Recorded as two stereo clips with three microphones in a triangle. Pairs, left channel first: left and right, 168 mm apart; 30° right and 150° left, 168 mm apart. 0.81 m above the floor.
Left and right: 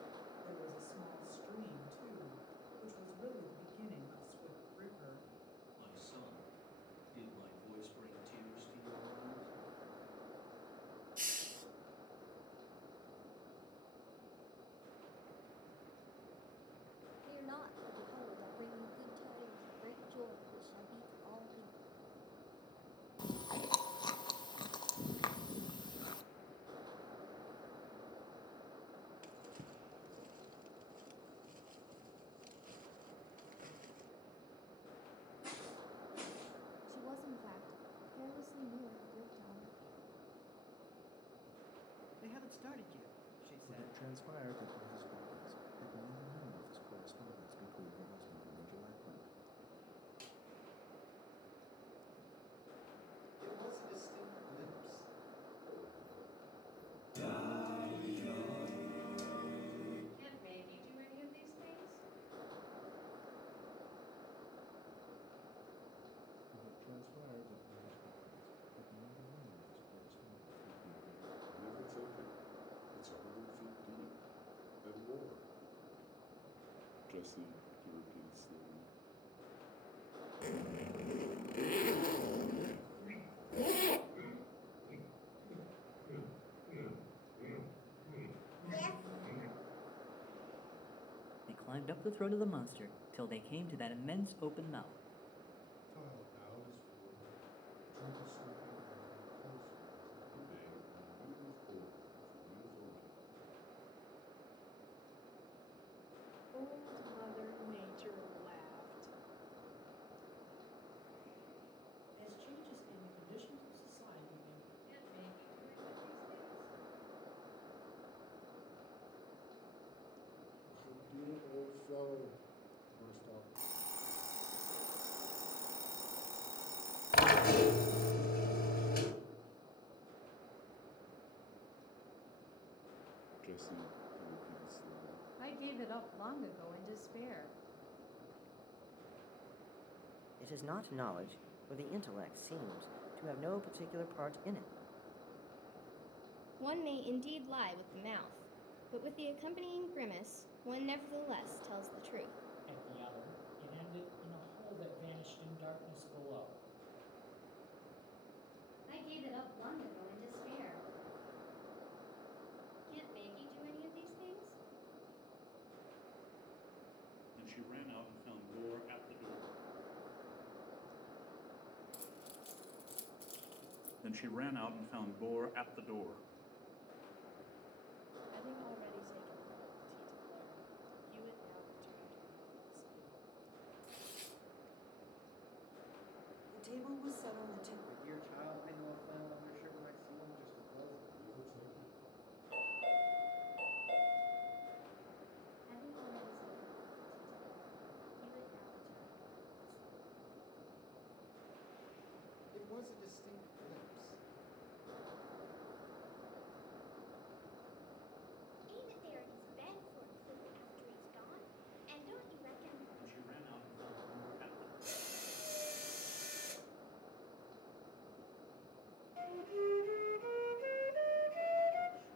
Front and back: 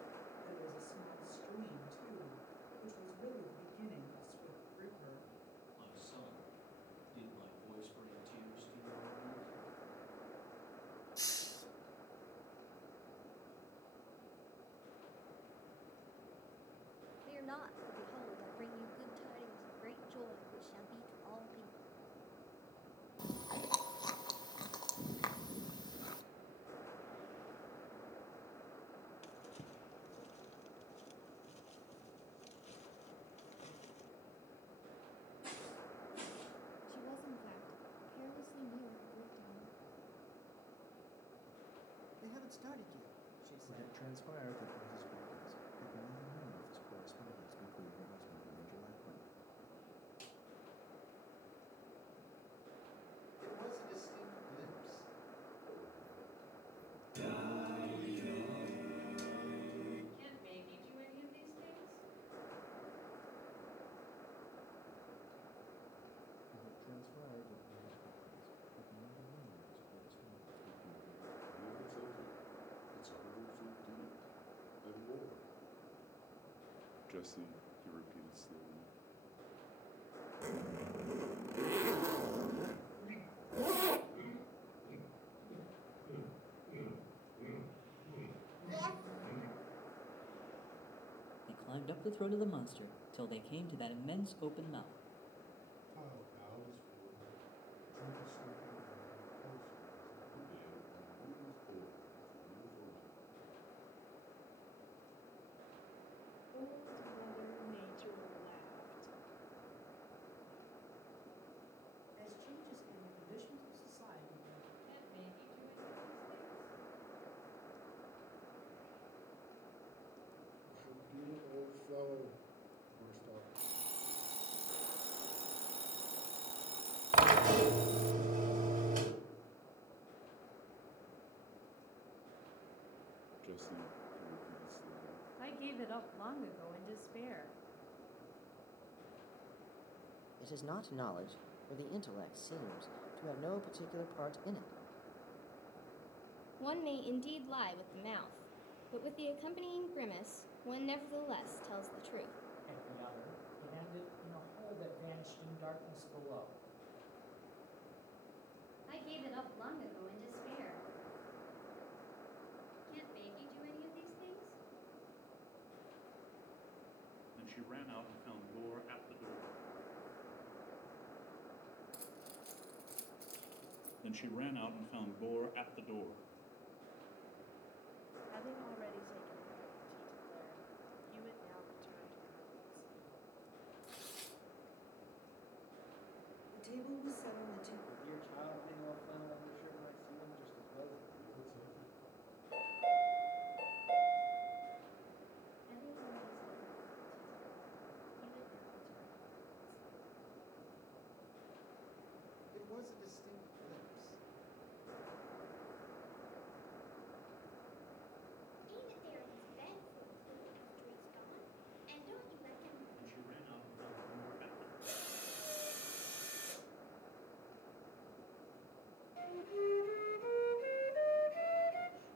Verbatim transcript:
There was a small stream, too, which was really the beginning of Swift River. I saw. Did my voice bring tears to your eyes? Fear not, for behold, I bring you good tidings of great joy, which shall be to all people. They haven't started yet, she said. It transpired that Missus Perkins had never known of this correspondence between her husband and Major Lackland. It was a distinct glimpse. Can baby do any of these things? It transpired that Missus Perkins had never known of this correspondence between her husband. Never thinking. It's a hundred feet deep. And more. Jesse, he repeated slowly. They climbed up the throat of the monster till they came to that immense open mouth. Kyle bowed forward, tried to start it closer. The man beautiful, beautiful mouth. Old Mother Nature laughed. As changes in the conditions of society and maybe doing these things. You old fellow, first off. Jesse, I gave it up long ago in despair. It is not knowledge, for the intellect seems to have no particular part in it. One may indeed lie with the mouth, but with the accompanying grimace, one nevertheless tells the truth. At the other, it ended in a hole that vanished in darkness below. I gave it up long ago in despair. Can't baby do any of these things? And she ran out and found Gore at the door. Then she ran out and found Gore at the door. Having already taken her tea to Clara, Hewitt now returned to the The table was set on the table. Your child may well find on your shirt might seem just a pleasant. Having already taken her tea to Clara, Hewitt now returned. It was a distinct glimpse. Leave it there in his bed for a little after he's gone, and don't you reckon? And she ran out and found more at the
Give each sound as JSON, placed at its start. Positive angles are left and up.
{"t": 0.4, "sound": "a woman speaking", "azimuth_deg": -45, "distance_m": 3.0}
{"t": 5.8, "sound": "a man speaking", "azimuth_deg": -90, "distance_m": 6.5}
{"t": 11.2, "sound": "a hiss", "azimuth_deg": -95, "distance_m": 0.9}
{"t": 17.3, "sound": "a woman speaking", "azimuth_deg": -125, "distance_m": 0.8}
{"t": 23.2, "sound": "chewing", "azimuth_deg": 30, "distance_m": 0.5}
{"t": 29.2, "sound": "a drawer", "azimuth_deg": -70, "distance_m": 0.8}
{"t": 35.4, "sound": "footsteps", "azimuth_deg": -155, "distance_m": 4.5}
{"t": 36.9, "sound": "a woman speaking", "azimuth_deg": -20, "distance_m": 1.0}
{"t": 42.2, "sound": "a man speaking", "azimuth_deg": -165, "distance_m": 1.0}
{"t": 43.7, "sound": "a man speaking", "azimuth_deg": -65, "distance_m": 0.9}
{"t": 50.2, "sound": "a snare drum", "azimuth_deg": -65, "distance_m": 2.0}
{"t": 53.4, "sound": "a man speaking", "azimuth_deg": -125, "distance_m": 5.0}
{"t": 55.6, "sound": "scissors", "azimuth_deg": -100, "distance_m": 6.5}
{"t": 57.1, "sound": "singing", "azimuth_deg": 160, "distance_m": 2.0}
{"t": 60.1, "sound": "a woman speaking", "azimuth_deg": -160, "distance_m": 4.5}
{"t": 66.5, "sound": "a man speaking", "azimuth_deg": -75, "distance_m": 0.7}
{"t": 71.5, "sound": "a man speaking", "azimuth_deg": 0, "distance_m": 1.3}
{"t": 77.1, "sound": "a man speaking", "azimuth_deg": -125, "distance_m": 0.8}
{"t": 80.4, "sound": "a zipper", "azimuth_deg": 80, "distance_m": 0.7}
{"t": 83.0, "sound": "a squeak", "azimuth_deg": -95, "distance_m": 6.5}
{"t": 88.7, "sound": "a child speaking", "azimuth_deg": 90, "distance_m": 0.7}
{"t": 91.5, "sound": "a man speaking", "azimuth_deg": 15, "distance_m": 0.7}
{"t": 95.9, "sound": "a man speaking", "azimuth_deg": -165, "distance_m": 4.5}
{"t": 100.3, "sound": "a man speaking", "azimuth_deg": -80, "distance_m": 3.5}
{"t": 106.5, "sound": "a woman speaking", "azimuth_deg": -5, "distance_m": 1.3}
{"t": 112.2, "sound": "a man speaking", "azimuth_deg": -140, "distance_m": 3.0}
{"t": 114.8, "sound": "a woman speaking", "azimuth_deg": -90, "distance_m": 5.5}
{"t": 120.7, "sound": "a man speaking", "azimuth_deg": 145, "distance_m": 1.8}
{"t": 123.5, "sound": "an alarm clock", "azimuth_deg": -160, "distance_m": 0.6}
{"t": 127.1, "sound": "a drill", "azimuth_deg": 110, "distance_m": 2.5}
{"t": 133.4, "sound": "a man speaking", "azimuth_deg": 110, "distance_m": 0.6}
{"t": 135.4, "sound": "a woman speaking", "azimuth_deg": 35, "distance_m": 0.9}
{"t": 140.4, "sound": "a man speaking", "azimuth_deg": -25, "distance_m": 0.5}
{"t": 146.6, "sound": "a woman speaking", "azimuth_deg": -65, "distance_m": 0.6}
{"t": 152.7, "sound": "a man speaking", "azimuth_deg": -140, "distance_m": 4.0}
{"t": 158.9, "sound": "a woman speaking", "azimuth_deg": -120, "distance_m": 2.5}
{"t": 162.9, "sound": "a woman speaking", "azimuth_deg": -35, "distance_m": 1.9}
{"t": 167.4, "sound": "a man speaking", "azimuth_deg": -110, "distance_m": 2.0}
{"t": 171.9, "sound": "keys jangling", "azimuth_deg": 145, "distance_m": 1.5}
{"t": 174.0, "sound": "a man speaking", "azimuth_deg": -20, "distance_m": 1.0}
{"t": 178.3, "sound": "a woman speaking", "azimuth_deg": -130, "distance_m": 1.1}
{"t": 183.8, "sound": "tearing paper", "azimuth_deg": -120, "distance_m": 2.5}
{"t": 186.5, "sound": "a woman speaking", "azimuth_deg": -35, "distance_m": 2.0}
{"t": 187.9, "sound": "a man speaking", "azimuth_deg": -85, "distance_m": 1.2}
{"t": 191.1, "sound": "a man speaking", "azimuth_deg": -40, "distance_m": 4.0}
{"t": 192.5, "sound": "a chime", "azimuth_deg": -145, "distance_m": 4.0}
{"t": 195.7, "sound": "a woman speaking", "azimuth_deg": -70, "distance_m": 4.0}
{"t": 202.5, "sound": "a man speaking", "azimuth_deg": 30, "distance_m": 1.3}
{"t": 208.7, "sound": "a woman speaking", "azimuth_deg": -55, "distance_m": 1.8}
{"t": 212.9, "sound": "a man speaking", "azimuth_deg": 165, "distance_m": 3.0}
{"t": 214.8, "sound": "a drill", "azimuth_deg": -110, "distance_m": 2.5}
{"t": 219.2, "sound": "a flute", "azimuth_deg": -55, "distance_m": 0.8}